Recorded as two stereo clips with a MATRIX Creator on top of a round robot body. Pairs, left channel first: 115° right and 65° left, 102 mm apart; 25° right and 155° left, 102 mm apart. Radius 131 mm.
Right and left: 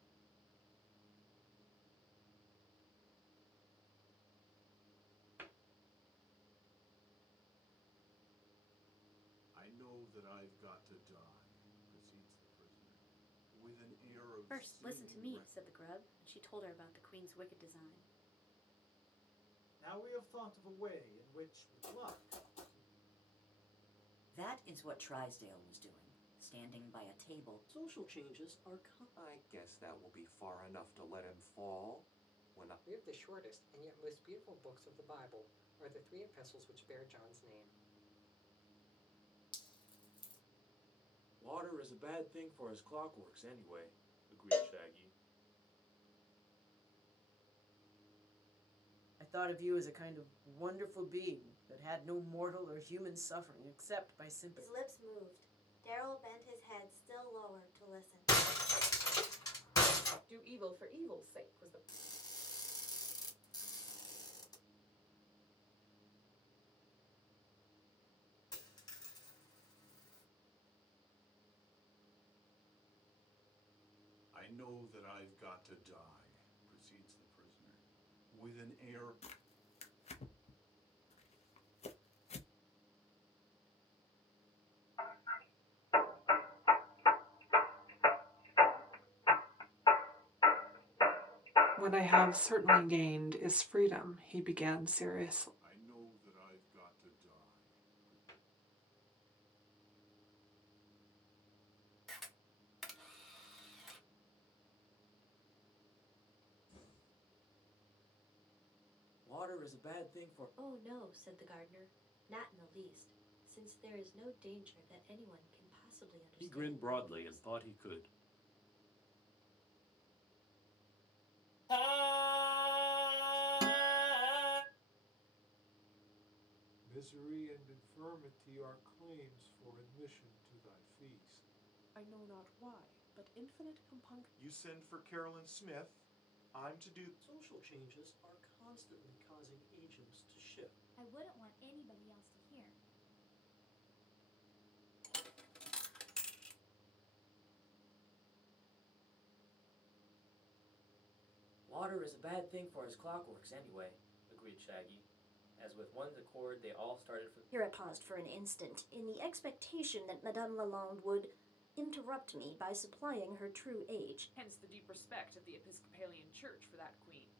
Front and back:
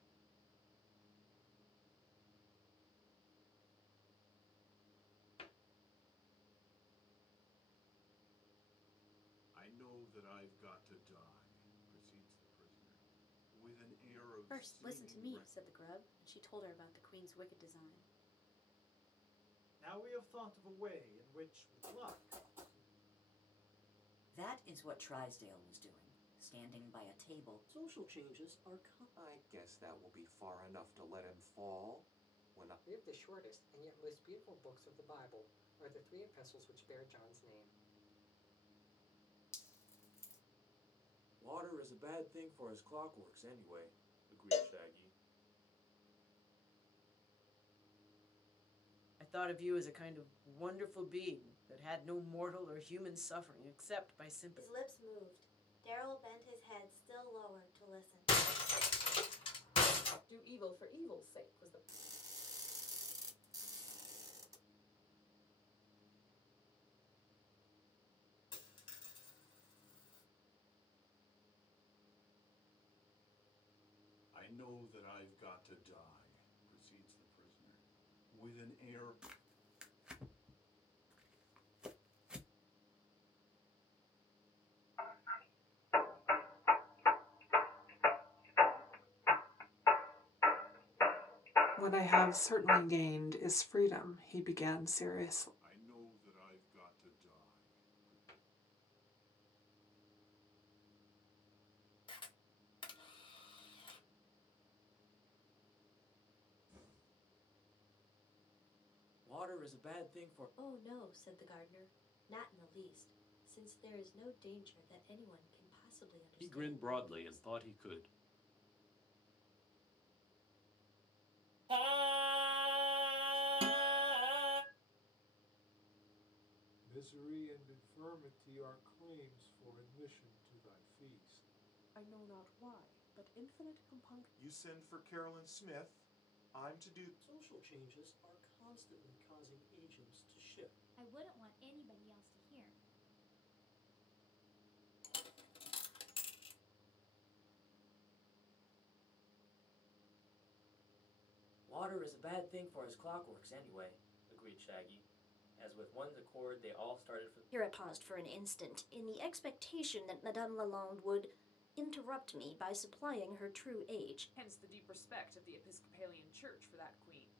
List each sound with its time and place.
5.4 s a cupboard door: straight ahead, 0.8 m
9.5 s a man speaking: 50° left, 1.2 m
14.5 s a woman speaking: 45° right, 0.9 m
19.8 s a man speaking: 125° right, 1.6 m
21.8 s running footsteps: 130° right, 1.0 m
24.3 s a man speaking: 65° right, 1.4 m
27.7 s a man speaking: 175° left, 0.9 m
29.2 s a man speaking: 165° right, 1.0 m
32.9 s a man speaking: 30° right, 1.7 m
39.5 s dripping: 85° right, 1.2 m
41.4 s a man speaking: 140° left, 0.9 m
44.5 s a cowbell: 35° right, 0.6 m
49.2 s a woman speaking: 80° left, 0.9 m
54.6 s a woman speaking: 50° right, 2 m
58.3 s breaking glass: 55° right, 1.8 m
60.3 s a woman speaking: 10° right, 1.6 m
61.9 s crushing: 150° right, 1.4 m
68.5 s a dropped coin: 60° right, 1.8 m
74.3 s a man speaking: 25° right, 1.5 m
79.2 s tearing paper: 120° right, 0.5 m
85.0 s hammering: 80° right, 1.7 m
91.8 s a woman speaking: straight ahead, 1.0 m
95.6 s a man speaking: 70° left, 1.4 m
98.3 s a cupboard door: 70° right, 1.7 m
102.1 s a camera shutter: 25° right, 1.3 m
106.7 s an explosion: 130° right, 1.4 m
109.3 s a man speaking: 105° right, 1.1 m
110.6 s a woman speaking: 5° right, 1.6 m
116.4 s a man speaking: 95° right, 0.8 m
121.7 s singing: 165° right, 0.7 m
123.6 s a guitar: 125° left, 0.7 m
126.8 s a man speaking: 25° right, 1.8 m
131.9 s a woman speaking: 25° right, 0.8 m
134.4 s a man speaking: 40° right, 1.3 m
137.2 s a man speaking: 35° right, 1.7 m
141.0 s a woman speaking: 130° right, 0.9 m
145.0 s a dropped coin: 30° right, 0.6 m
151.7 s a man speaking: 15° left, 1.5 m
157.5 s a woman speaking: 65° left, 0.9 m
164.4 s a woman speaking: 60° right, 0.9 m